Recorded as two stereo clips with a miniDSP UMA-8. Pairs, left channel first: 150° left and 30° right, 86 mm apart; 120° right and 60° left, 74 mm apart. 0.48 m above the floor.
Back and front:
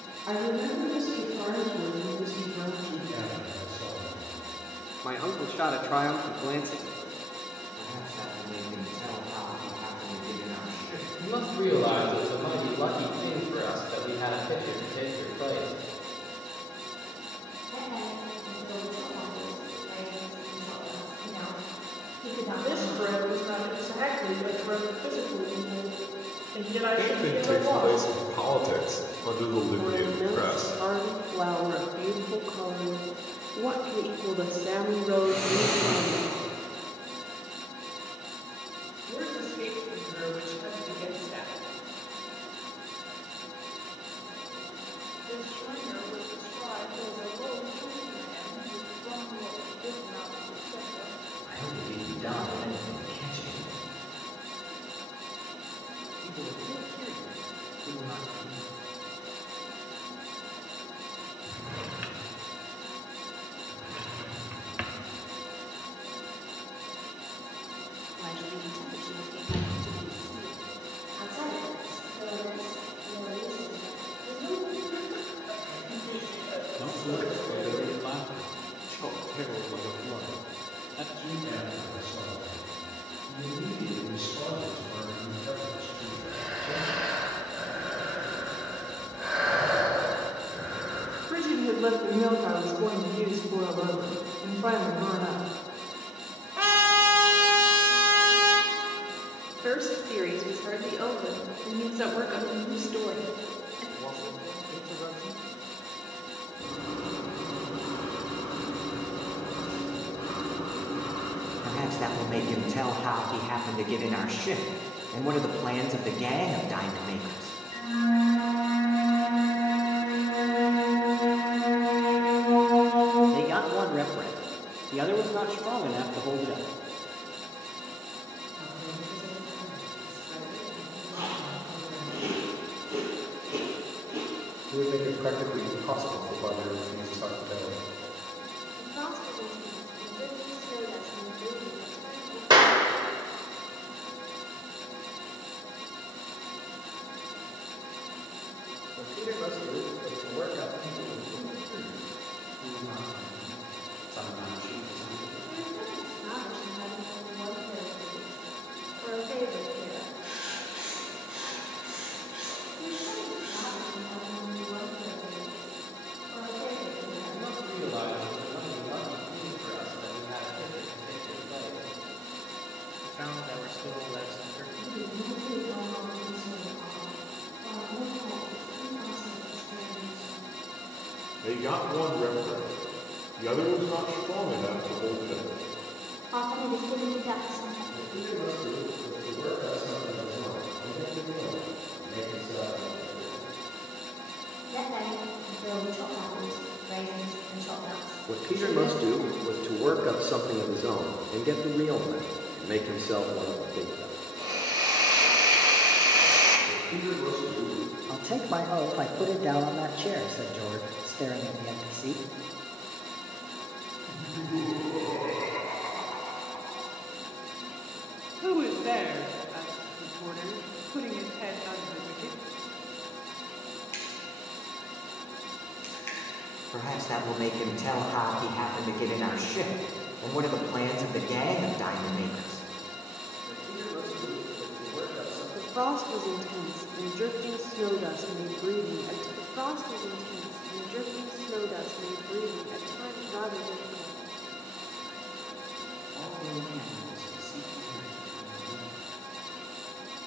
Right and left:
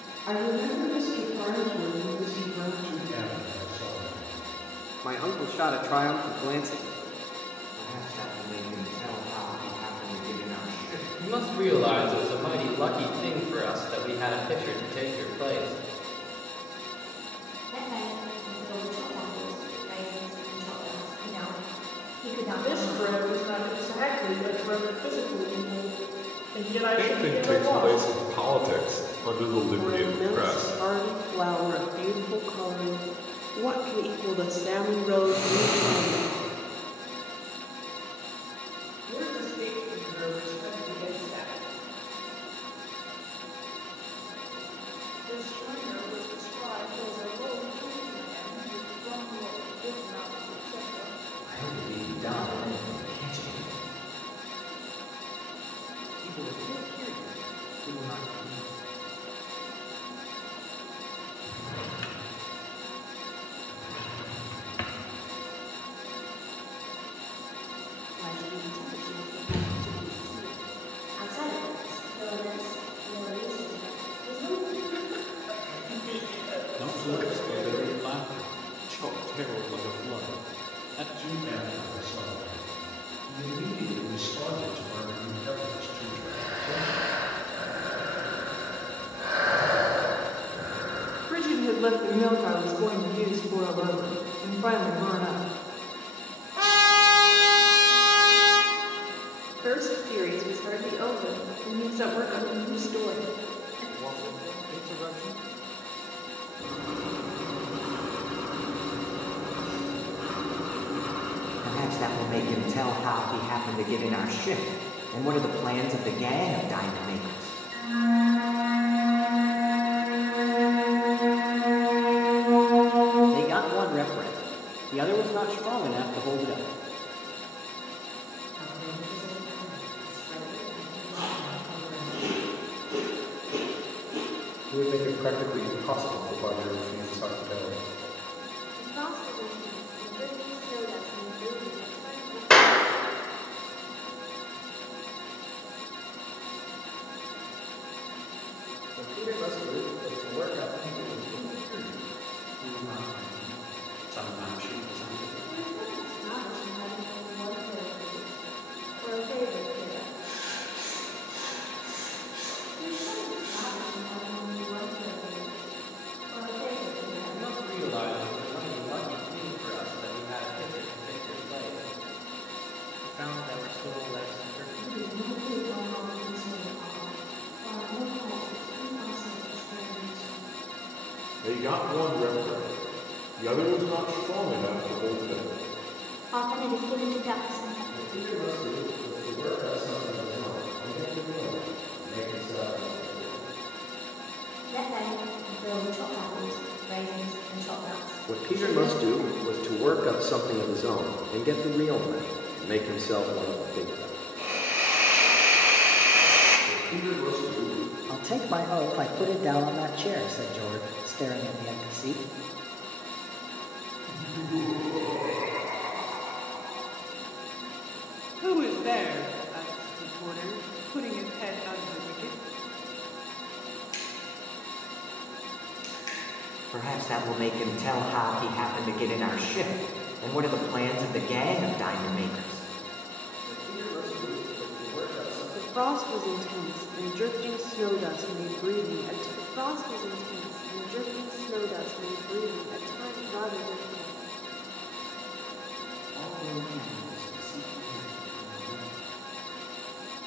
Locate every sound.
0.3 s a woman speaking: 10° left, 3.5 m
2.8 s a man speaking: straight ahead, 3 m
5.0 s a man speaking: 155° right, 0.8 m
7.8 s a man speaking: 50° right, 1.5 m
11.2 s a man speaking: 145° left, 1.9 m
17.7 s a woman speaking: 145° left, 3.5 m
21.2 s a woman speaking: 175° left, 2.5 m
22.6 s a woman speaking: 80° right, 2.5 m
27.0 s a man speaking: 120° left, 1.1 m
29.8 s a woman speaking: 25° right, 0.7 m
35.2 s snoring: 125° right, 3 m
39.0 s a woman speaking: 65° left, 3 m
45.3 s a woman speaking: 85° left, 1.6 m
51.5 s a man speaking: 145° right, 2.5 m
56.2 s a man speaking: 70° right, 1.4 m
61.5 s a drawer: 95° right, 0.7 m
68.2 s a woman speaking: 125° right, 1.5 m
69.5 s crumpling: 120° left, 2 m
71.2 s a woman speaking: 15° right, 2.5 m
74.9 s laughter: 170° left, 1.7 m
76.8 s a man speaking: 140° left, 0.8 m
81.2 s a man speaking: 140° left, 4 m
86.0 s breathing: 50° left, 1.8 m
91.3 s a woman speaking: 55° right, 1.4 m
96.6 s a trumpet: 30° left, 1.0 m
99.5 s a woman speaking: 45° left, 1.2 m
104.0 s a man speaking: 130° left, 1.1 m
106.6 s writing: 140° left, 3 m
111.6 s a man speaking: 125° right, 0.8 m
117.7 s a flute: 110° left, 2.5 m
123.3 s a man speaking: 90° right, 0.7 m
128.6 s a woman speaking: 55° right, 3.5 m
131.1 s chewing: 25° left, 3.5 m
134.7 s a man speaking: 70° right, 1.6 m
138.8 s a woman speaking: straight behind, 1.1 m
142.5 s a clap: 45° right, 1.2 m
149.0 s a man speaking: 80° left, 1.7 m
150.8 s a man speaking: 25° right, 2.0 m
154.1 s a man speaking: 150° left, 2.5 m
155.5 s a woman speaking: 110° right, 1.9 m
160.2 s writing: 50° left, 3 m
162.8 s a woman speaking: 110° left, 3 m
167.3 s a man speaking: 60° right, 2 m
173.0 s a man speaking: 50° left, 0.9 m
174.8 s a woman speaking: 10° left, 3.5 m
181.4 s a man speaking: 85° left, 1.2 m
186.3 s a woman speaking: 10° right, 1.2 m
187.9 s a man speaking: 165° right, 4 m
194.7 s a woman speaking: 165° right, 2.5 m
198.3 s a man speaking: 70° right, 0.9 m
204.4 s a hiss: 5° left, 0.9 m
206.7 s a man speaking: 15° left, 3.5 m
208.1 s a man speaking: 15° left, 0.7 m
214.1 s laughter: 95° left, 3.5 m
218.4 s a woman speaking: 65° right, 0.8 m
223.9 s a crack: 150° right, 2.5 m
226.7 s a man speaking: 175° right, 1.2 m
233.5 s a man speaking: 80° right, 1.6 m
235.6 s a woman speaking: 5° right, 0.8 m
239.4 s a woman speaking: 40° left, 0.8 m
246.2 s a man speaking: 115° right, 1.4 m